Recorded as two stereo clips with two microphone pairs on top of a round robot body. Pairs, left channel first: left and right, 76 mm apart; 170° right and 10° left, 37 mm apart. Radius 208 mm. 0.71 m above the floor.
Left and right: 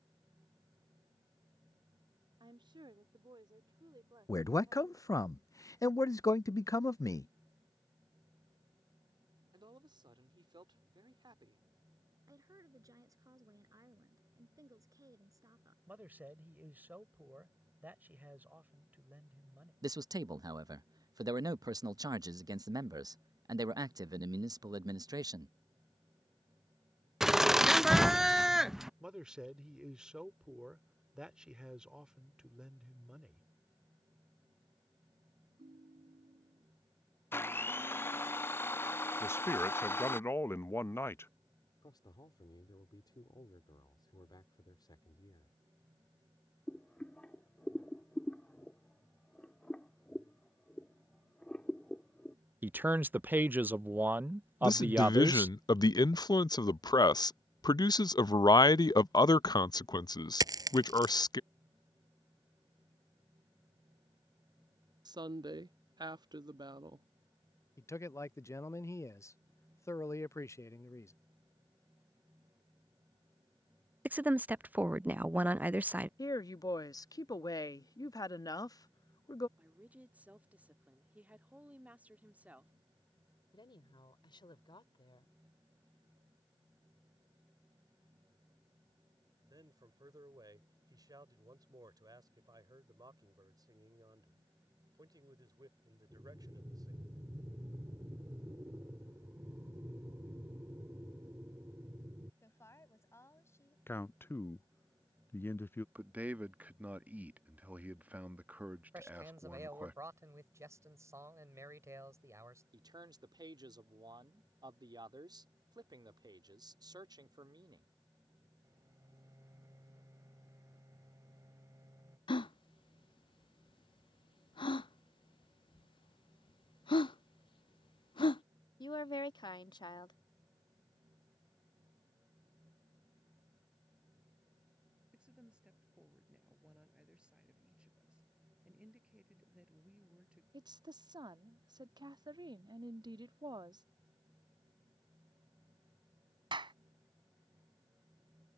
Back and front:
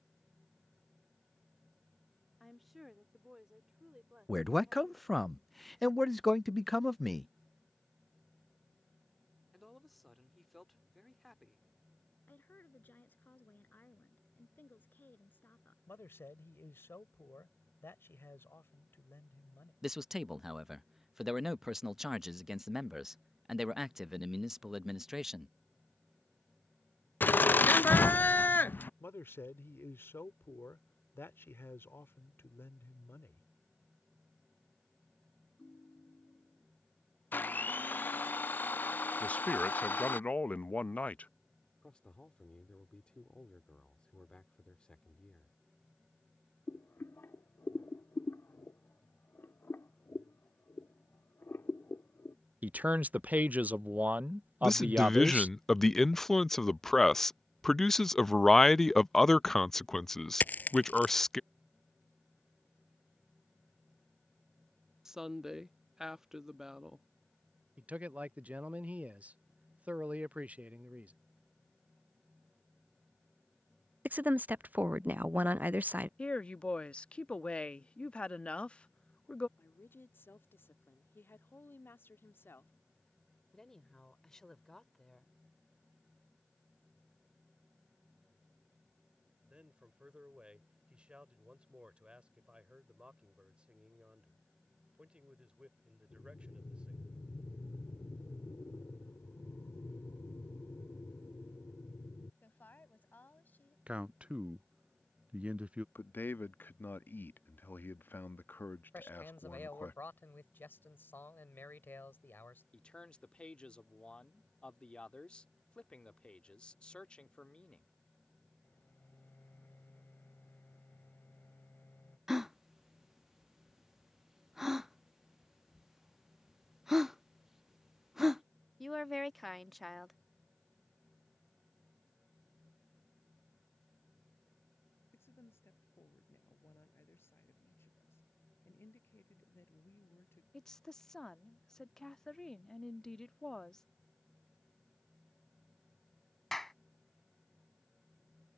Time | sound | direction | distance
2.4 | a woman speaking | 85° right | ?
4.3 | a man speaking | 105° left | ?
9.5 | a man speaking | 85° right | ?
12.3 | a woman speaking | 135° right | ?
15.9 | a man speaking | 160° right | ?
19.8 | a man speaking | 70° right | ?
27.2 | laughter | 170° right | ?
29.0 | a man speaking | 170° right | ?
35.6 | a ringtone | 110° right | ?
37.3 | a blender | 150° left | ?
39.2 | a man speaking | 145° left | ?
41.8 | a man speaking | 125° left | ?
46.7 | boiling | 170° left | ?
52.6 | a man speaking | 35° right | ?
54.6 | a man speaking | 110° left | ?
60.4 | a dropped coin | 130° right | ?
65.0 | a woman speaking | 70° right | ?
67.8 | a man speaking | 50° left | ?
74.0 | a woman speaking | 30° right | ?
76.2 | a woman speaking | 130° left | ?
79.6 | a woman speaking | 160° right | ?
83.5 | a woman speaking | 110° left | ?
89.5 | a man speaking | 55° right | ?
96.1 | breathing | 150° right | ?
102.4 | a woman speaking | 145° left | ?
103.9 | a man speaking | 40° left | ?
106.0 | a man speaking | 155° right | ?
108.9 | a man speaking | 140° right | ?
112.7 | a man speaking | 110° right | ?
118.6 | a microwave | 140° right | ?
122.3 | a gasp | 90° left | ?
128.8 | a woman speaking | 100° left | ?
135.1 | a woman speaking | 165° right | ?
140.5 | a woman speaking | 100° right | ?
146.5 | a clap | 90° right | ?